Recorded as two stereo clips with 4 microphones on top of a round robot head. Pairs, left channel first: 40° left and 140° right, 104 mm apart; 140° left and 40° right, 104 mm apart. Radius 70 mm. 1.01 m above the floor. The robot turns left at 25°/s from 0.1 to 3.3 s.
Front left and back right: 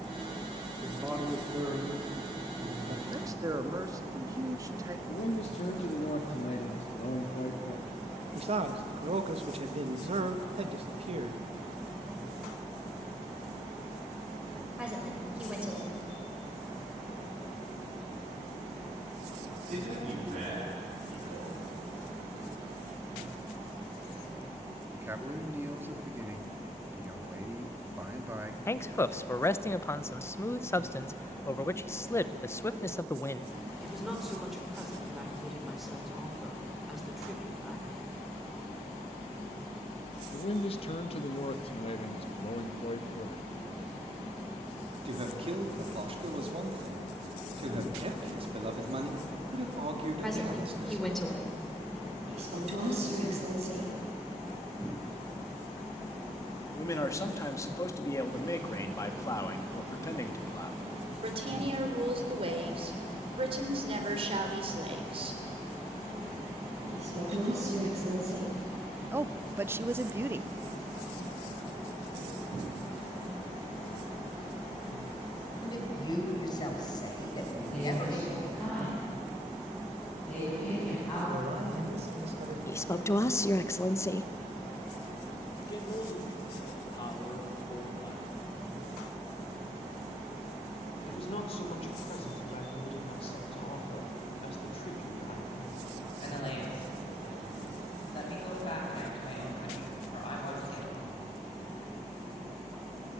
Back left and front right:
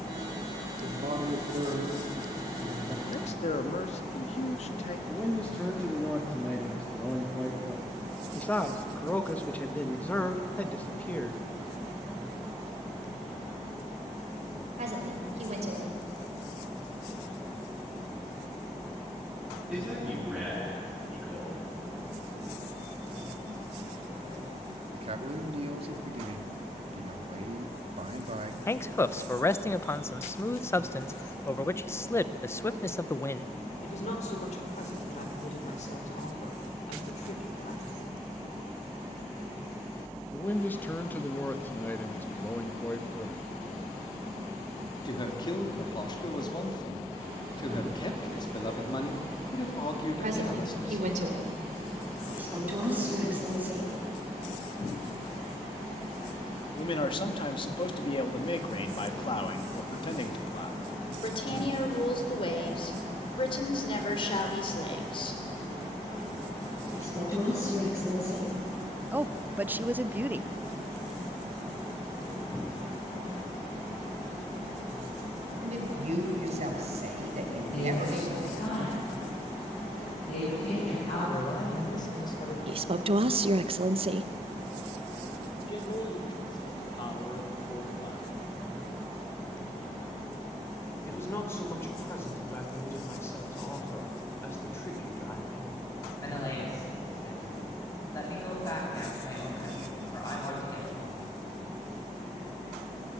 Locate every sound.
0.8 s a man speaking: 60° right, 2 m; by 3.0 s 110° right, 2 m
3.1 s a man speaking: 165° left, 1.4 m; by 5.0 s 160° left, 1.4 m
5.1 s a man speaking: 60° left, 2.0 m
8.3 s a man speaking: 145° right, 1.8 m
14.8 s a woman speaking: 60° right, 6 m
19.7 s a man speaking: 130° right, 9.5 m
24.9 s a man speaking: 70° right, 1.7 m
28.7 s a man speaking: 90° left, 0.8 m
33.8 s a woman speaking: 130° left, 4 m
40.3 s a man speaking: 70° left, 1.3 m
45.0 s a man speaking: 170° right, 2.5 m
50.2 s a woman speaking: 50° right, 3 m
52.3 s a woman speaking: 115° right, 7 m
56.8 s a man speaking: 100° left, 1.8 m
61.2 s a woman speaking: 175° right, 3.5 m
66.9 s a woman speaking: 155° right, 8.5 m
69.1 s a woman speaking: 95° right, 0.5 m
75.6 s a man speaking: 15° right, 4.5 m
77.7 s a woman speaking: 120° left, 9 m
81.3 s a man speaking: 165° right, 4 m
82.7 s a woman speaking: 20° right, 1.1 m
85.7 s a man speaking: 90° left, 3 m
91.0 s a woman speaking: 75° left, 4 m
96.2 s a man speaking: 80° left, 8 m